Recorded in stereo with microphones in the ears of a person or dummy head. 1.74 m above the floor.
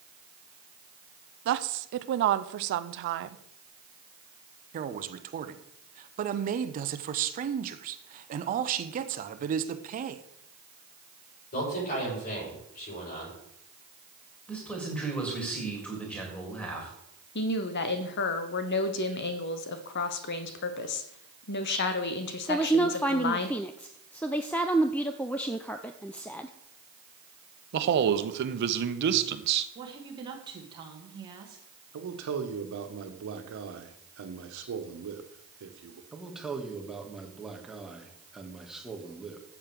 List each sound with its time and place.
1.4 s a woman speaking: 60° right (ahead or behind), 0.6 m
4.7 s a man speaking: 40° right (ahead or behind), 0.9 m
11.5 s a man speaking: 50° left (ahead or behind), 6.5 m
14.5 s a man speaking: 10° left (ahead or behind), 3.5 m
17.4 s a woman speaking: 60° left (ahead or behind), 1.1 m
22.5 s a woman speaking: 10° left (ahead or behind), 0.6 m
27.7 s a man speaking: 60° right (ahead or behind), 1.1 m
29.8 s a woman speaking: 25° right (ahead or behind), 1.4 m
31.9 s a man speaking: 75° right (ahead or behind), 1.5 m
36.1 s a man speaking: centre (ahead or behind), 1.6 m